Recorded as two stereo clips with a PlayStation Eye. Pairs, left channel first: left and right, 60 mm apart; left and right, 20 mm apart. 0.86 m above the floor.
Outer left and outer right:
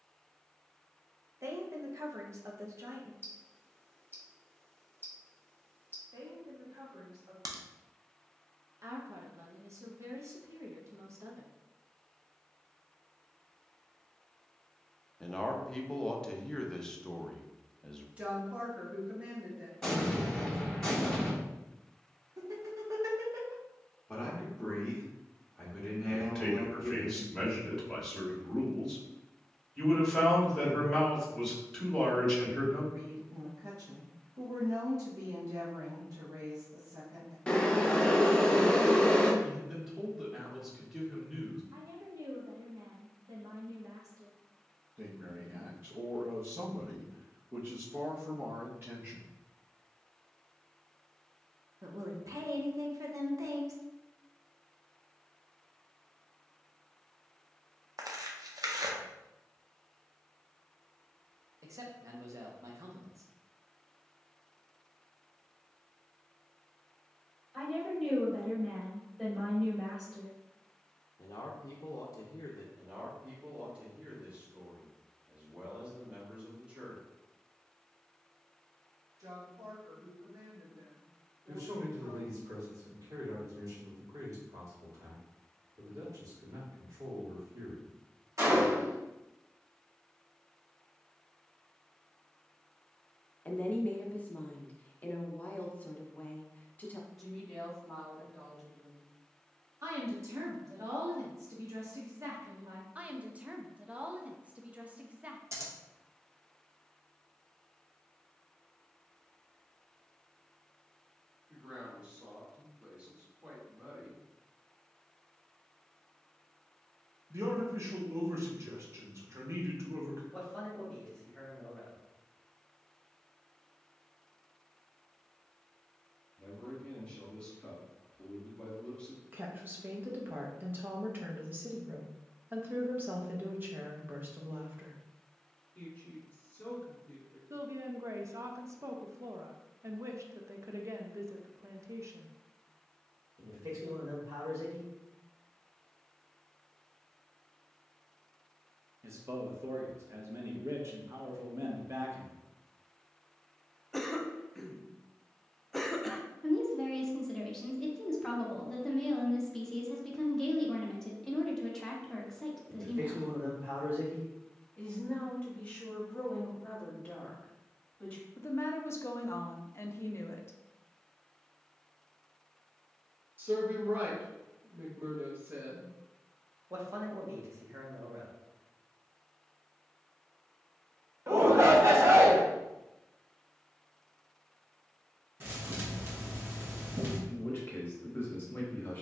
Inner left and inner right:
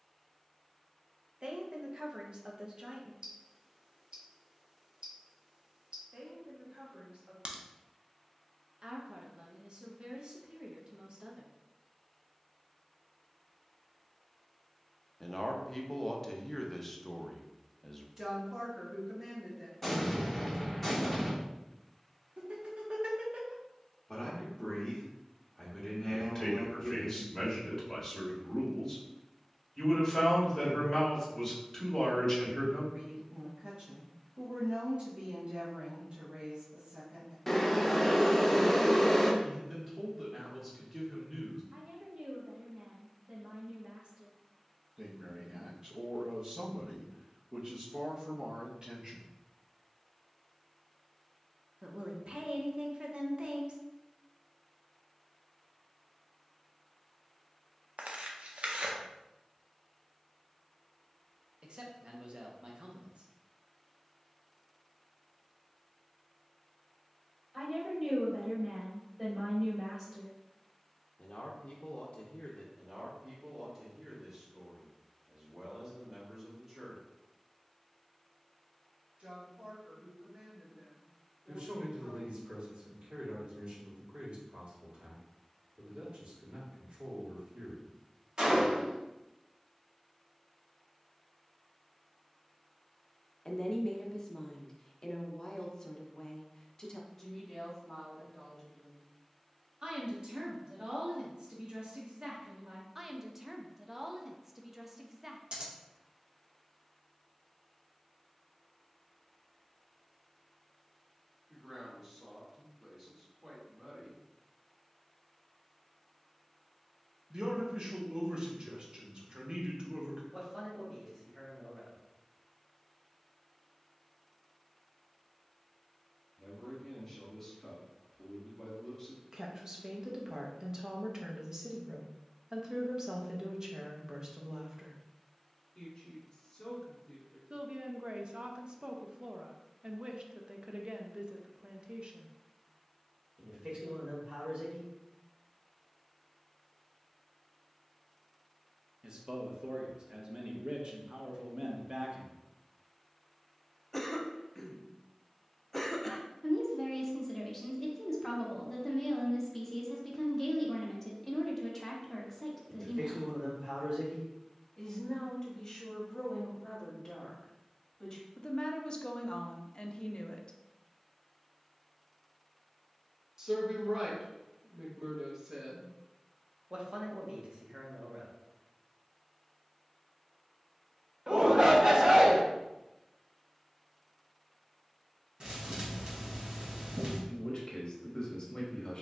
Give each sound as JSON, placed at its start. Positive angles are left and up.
{"t": 1.4, "sound": "a woman speaking", "side_deg": -50, "distance_m": 0.7}
{"t": 3.2, "sound": "ticking", "side_deg": -40, "distance_m": 0.8}
{"t": 6.1, "sound": "a woman speaking", "side_deg": -75, "distance_m": 1.7}
{"t": 7.5, "sound": "a crack", "side_deg": -65, "distance_m": 0.6}
{"t": 8.8, "sound": "a woman speaking", "side_deg": -50, "distance_m": 0.8}
{"t": 15.2, "sound": "a man speaking", "side_deg": 10, "distance_m": 0.6}
{"t": 18.2, "sound": "a woman speaking", "side_deg": -20, "distance_m": 1.1}
{"t": 19.8, "sound": "an explosion", "side_deg": 10, "distance_m": 1.7}
{"t": 22.4, "sound": "laughter", "side_deg": -60, "distance_m": 1.1}
{"t": 24.1, "sound": "a man speaking", "side_deg": 10, "distance_m": 1.0}
{"t": 26.1, "sound": "a man speaking", "side_deg": 5, "distance_m": 1.8}
{"t": 32.9, "sound": "a woman speaking", "side_deg": -65, "distance_m": 0.9}
{"t": 37.5, "sound": "boiling", "side_deg": 15, "distance_m": 0.6}
{"t": 39.4, "sound": "a man speaking", "side_deg": -5, "distance_m": 1.4}
{"t": 41.7, "sound": "a woman speaking", "side_deg": -60, "distance_m": 1.1}
{"t": 45.0, "sound": "a man speaking", "side_deg": -40, "distance_m": 0.8}
{"t": 51.8, "sound": "a woman speaking", "side_deg": -60, "distance_m": 0.8}
{"t": 58.0, "sound": "tearing paper", "side_deg": -70, "distance_m": 0.6}
{"t": 61.6, "sound": "a man speaking", "side_deg": -55, "distance_m": 0.8}
{"t": 67.5, "sound": "a woman speaking", "side_deg": -5, "distance_m": 2.0}
{"t": 71.2, "sound": "a man speaking", "side_deg": 55, "distance_m": 0.5}
{"t": 72.8, "sound": "a man speaking", "side_deg": -20, "distance_m": 1.7}
{"t": 79.2, "sound": "a woman speaking", "side_deg": -70, "distance_m": 1.6}
{"t": 81.5, "sound": "a man speaking", "side_deg": -70, "distance_m": 1.9}
{"t": 88.4, "sound": "a gunshot", "side_deg": -55, "distance_m": 2.0}
{"t": 93.5, "sound": "a woman speaking", "side_deg": 25, "distance_m": 0.6}
{"t": 97.1, "sound": "a woman speaking", "side_deg": 0, "distance_m": 1.8}
{"t": 99.8, "sound": "a woman speaking", "side_deg": -55, "distance_m": 1.3}
{"t": 103.0, "sound": "a woman speaking", "side_deg": -20, "distance_m": 0.5}
{"t": 105.5, "sound": "scissors", "side_deg": -45, "distance_m": 0.8}
{"t": 111.5, "sound": "a man speaking", "side_deg": -20, "distance_m": 1.5}
{"t": 117.3, "sound": "a man speaking", "side_deg": -45, "distance_m": 0.9}
{"t": 120.3, "sound": "a man speaking", "side_deg": 15, "distance_m": 1.5}
{"t": 126.4, "sound": "a man speaking", "side_deg": 20, "distance_m": 1.7}
{"t": 129.3, "sound": "a woman speaking", "side_deg": -35, "distance_m": 0.8}
{"t": 135.8, "sound": "a woman speaking", "side_deg": 25, "distance_m": 1.7}
{"t": 137.5, "sound": "a woman speaking", "side_deg": -50, "distance_m": 0.5}
{"t": 143.4, "sound": "a man speaking", "side_deg": -60, "distance_m": 1.6}
{"t": 149.0, "sound": "a man speaking", "side_deg": -45, "distance_m": 0.8}
{"t": 153.9, "sound": "a cough", "side_deg": 5, "distance_m": 0.5}
{"t": 156.4, "sound": "a woman speaking", "side_deg": 5, "distance_m": 0.9}
{"t": 162.7, "sound": "a man speaking", "side_deg": -30, "distance_m": 2.0}
{"t": 164.8, "sound": "a woman speaking", "side_deg": 20, "distance_m": 1.5}
{"t": 168.4, "sound": "a woman speaking", "side_deg": 45, "distance_m": 0.5}
{"t": 173.4, "sound": "a woman speaking", "side_deg": -35, "distance_m": 0.9}
{"t": 176.7, "sound": "a man speaking", "side_deg": -45, "distance_m": 0.9}
{"t": 181.3, "sound": "a shout", "side_deg": -45, "distance_m": 0.8}
{"t": 185.4, "sound": "a thud", "side_deg": -40, "distance_m": 1.8}
{"t": 187.3, "sound": "a man speaking", "side_deg": 35, "distance_m": 1.0}